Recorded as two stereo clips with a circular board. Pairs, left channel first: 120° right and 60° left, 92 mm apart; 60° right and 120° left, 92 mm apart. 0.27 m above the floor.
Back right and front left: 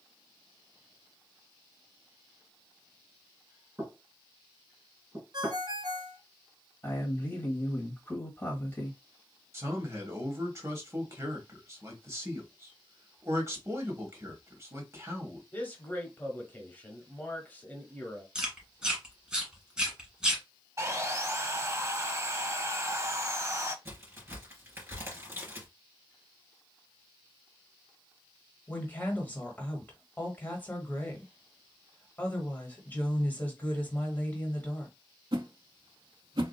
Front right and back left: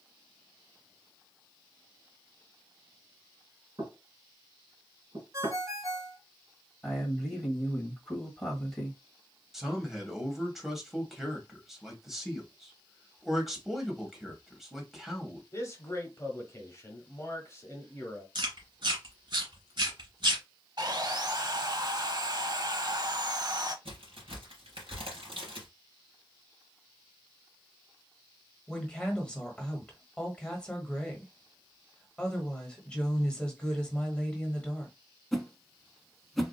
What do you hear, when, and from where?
3.8 s knocking: 120° left, 2.5 m
5.3 s a ringtone: 75° left, 1.1 m
6.8 s a man speaking: 145° right, 1.5 m
9.5 s a man speaking: 35° left, 1.2 m
15.5 s a man speaking: 70° right, 1.0 m
18.4 s chewing: 140° left, 1.3 m
20.8 s sawing: 110° left, 0.6 m
23.9 s a crack: 125° left, 2.5 m
28.7 s a woman speaking: 120° right, 1.2 m
35.3 s a whoosh: 25° left, 0.6 m